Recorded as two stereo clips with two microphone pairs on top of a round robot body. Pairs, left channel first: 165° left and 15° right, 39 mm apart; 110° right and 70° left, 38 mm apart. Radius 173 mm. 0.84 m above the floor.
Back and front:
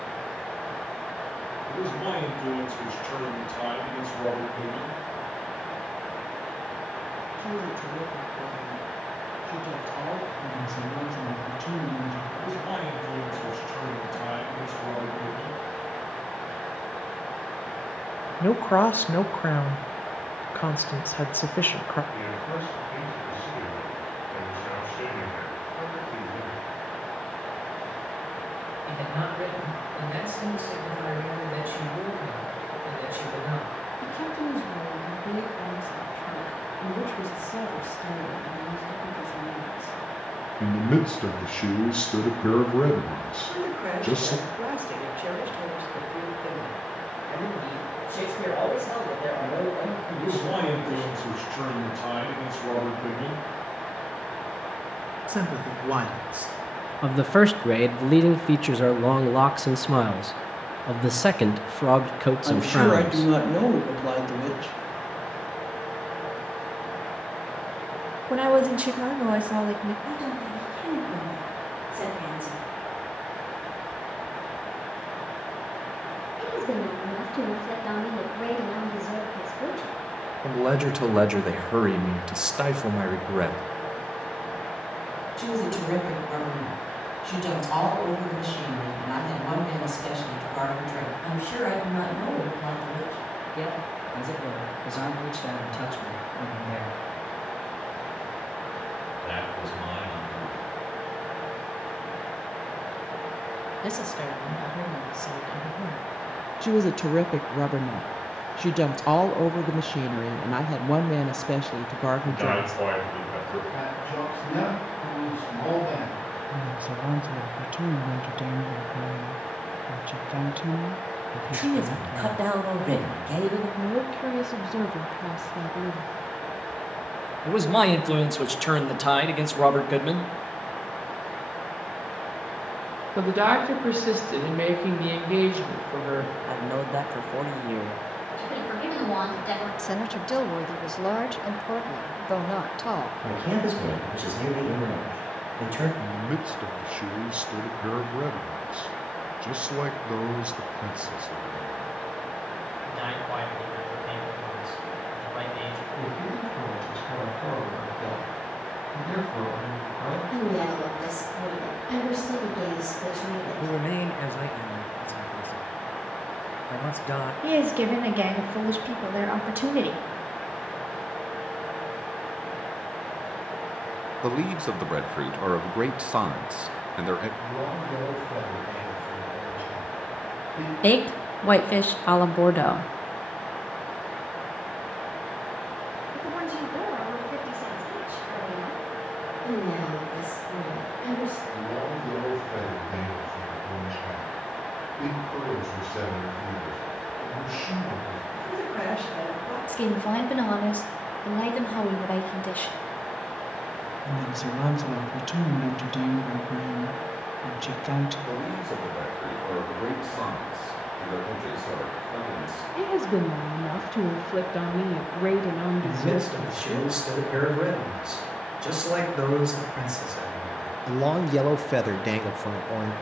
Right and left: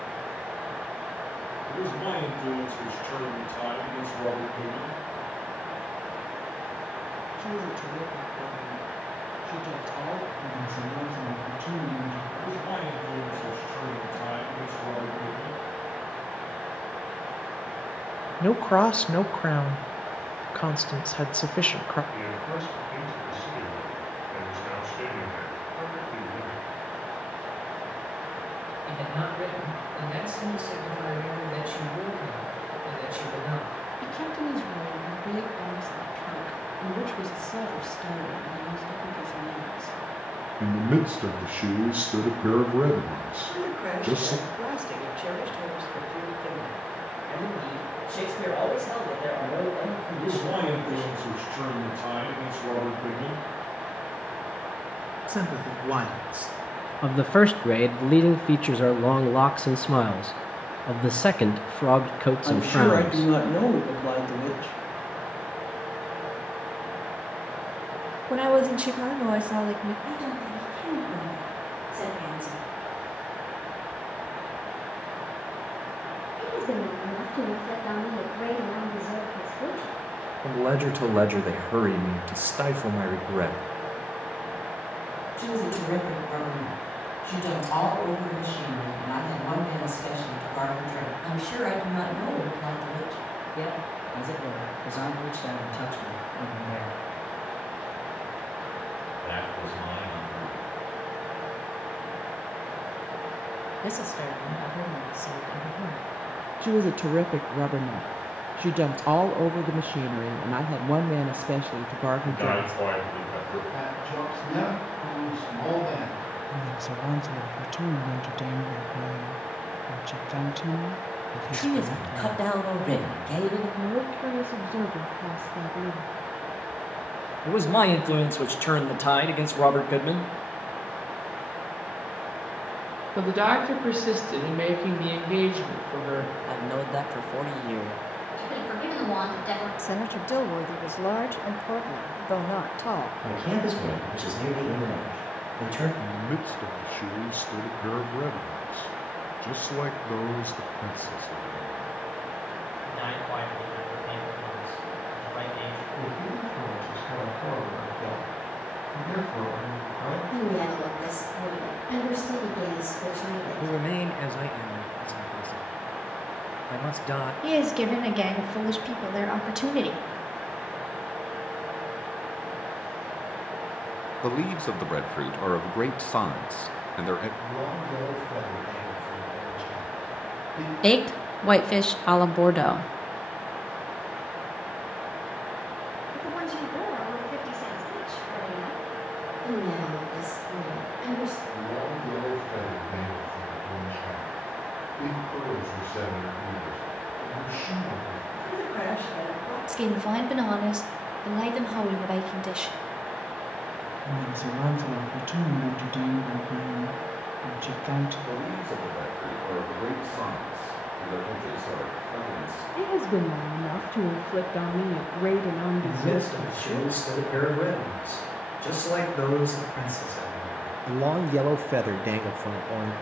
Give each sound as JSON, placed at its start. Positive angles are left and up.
{"t": 1.7, "sound": "a man speaking", "azimuth_deg": -145, "distance_m": 2.5}
{"t": 7.4, "sound": "a woman speaking", "azimuth_deg": 15, "distance_m": 4.0}
{"t": 10.4, "sound": "a woman speaking", "azimuth_deg": 85, "distance_m": 6.5}
{"t": 12.3, "sound": "a man speaking", "azimuth_deg": -110, "distance_m": 6.5}
{"t": 18.4, "sound": "a woman speaking", "azimuth_deg": -165, "distance_m": 0.6}
{"t": 22.1, "sound": "a man speaking", "azimuth_deg": 150, "distance_m": 4.0}
{"t": 28.9, "sound": "a man speaking", "azimuth_deg": 20, "distance_m": 5.5}
{"t": 34.0, "sound": "a woman speaking", "azimuth_deg": -175, "distance_m": 1.8}
{"t": 40.6, "sound": "a man speaking", "azimuth_deg": 105, "distance_m": 0.9}
{"t": 43.4, "sound": "a man speaking", "azimuth_deg": 15, "distance_m": 2.5}
{"t": 47.3, "sound": "a man speaking", "azimuth_deg": -160, "distance_m": 6.5}
{"t": 50.1, "sound": "a man speaking", "azimuth_deg": 80, "distance_m": 2.5}
{"t": 55.3, "sound": "a man speaking", "azimuth_deg": 30, "distance_m": 1.3}
{"t": 57.0, "sound": "a man speaking", "azimuth_deg": -105, "distance_m": 0.5}
{"t": 62.5, "sound": "a woman speaking", "azimuth_deg": -100, "distance_m": 1.9}
{"t": 68.3, "sound": "a woman speaking", "azimuth_deg": 25, "distance_m": 1.3}
{"t": 70.0, "sound": "a woman speaking", "azimuth_deg": 30, "distance_m": 2.5}
{"t": 76.4, "sound": "a woman speaking", "azimuth_deg": -115, "distance_m": 1.9}
{"t": 80.4, "sound": "a man speaking", "azimuth_deg": 55, "distance_m": 1.0}
{"t": 85.4, "sound": "a woman speaking", "azimuth_deg": -110, "distance_m": 7.5}
{"t": 91.2, "sound": "a woman speaking", "azimuth_deg": 165, "distance_m": 7.5}
{"t": 93.5, "sound": "a man speaking", "azimuth_deg": -120, "distance_m": 1.7}
{"t": 99.2, "sound": "a man speaking", "azimuth_deg": -115, "distance_m": 7.0}
{"t": 103.8, "sound": "a woman speaking", "azimuth_deg": -125, "distance_m": 1.1}
{"t": 106.6, "sound": "a woman speaking", "azimuth_deg": 90, "distance_m": 0.5}
{"t": 112.2, "sound": "a man speaking", "azimuth_deg": -110, "distance_m": 5.0}
{"t": 113.7, "sound": "a man speaking", "azimuth_deg": -175, "distance_m": 7.0}
{"t": 116.5, "sound": "a woman speaking", "azimuth_deg": -20, "distance_m": 0.6}
{"t": 121.4, "sound": "a man speaking", "azimuth_deg": -55, "distance_m": 1.5}
{"t": 123.8, "sound": "a woman speaking", "azimuth_deg": 60, "distance_m": 0.8}
{"t": 127.5, "sound": "a man speaking", "azimuth_deg": -105, "distance_m": 0.9}
{"t": 133.2, "sound": "a woman speaking", "azimuth_deg": 25, "distance_m": 1.4}
{"t": 136.5, "sound": "a man speaking", "azimuth_deg": 0, "distance_m": 0.8}
{"t": 138.4, "sound": "a woman speaking", "azimuth_deg": -155, "distance_m": 4.5}
{"t": 139.8, "sound": "a woman speaking", "azimuth_deg": -120, "distance_m": 0.6}
{"t": 143.2, "sound": "a man speaking", "azimuth_deg": 25, "distance_m": 3.5}
{"t": 146.0, "sound": "a man speaking", "azimuth_deg": -70, "distance_m": 0.6}
{"t": 152.8, "sound": "a man speaking", "azimuth_deg": -95, "distance_m": 3.0}
{"t": 156.0, "sound": "a man speaking", "azimuth_deg": -130, "distance_m": 7.5}
{"t": 160.3, "sound": "a woman speaking", "azimuth_deg": -125, "distance_m": 5.0}
{"t": 163.6, "sound": "a man speaking", "azimuth_deg": -160, "distance_m": 0.7}
{"t": 167.4, "sound": "a woman speaking", "azimuth_deg": -5, "distance_m": 1.5}
{"t": 174.2, "sound": "a man speaking", "azimuth_deg": -65, "distance_m": 0.6}
{"t": 177.4, "sound": "a man speaking", "azimuth_deg": 25, "distance_m": 4.5}
{"t": 180.8, "sound": "a woman speaking", "azimuth_deg": -175, "distance_m": 0.8}
{"t": 186.1, "sound": "a woman speaking", "azimuth_deg": -40, "distance_m": 2.0}
{"t": 189.4, "sound": "a woman speaking", "azimuth_deg": 140, "distance_m": 3.5}
{"t": 191.5, "sound": "a man speaking", "azimuth_deg": -110, "distance_m": 5.5}
{"t": 198.3, "sound": "a man speaking", "azimuth_deg": -130, "distance_m": 5.5}
{"t": 199.7, "sound": "a woman speaking", "azimuth_deg": 130, "distance_m": 1.4}
{"t": 204.1, "sound": "a woman speaking", "azimuth_deg": 80, "distance_m": 1.2}
{"t": 208.3, "sound": "a man speaking", "azimuth_deg": 70, "distance_m": 2.5}
{"t": 212.8, "sound": "a woman speaking", "azimuth_deg": -115, "distance_m": 1.0}
{"t": 215.8, "sound": "a man speaking", "azimuth_deg": -80, "distance_m": 3.0}
{"t": 220.9, "sound": "a man speaking", "azimuth_deg": 75, "distance_m": 0.6}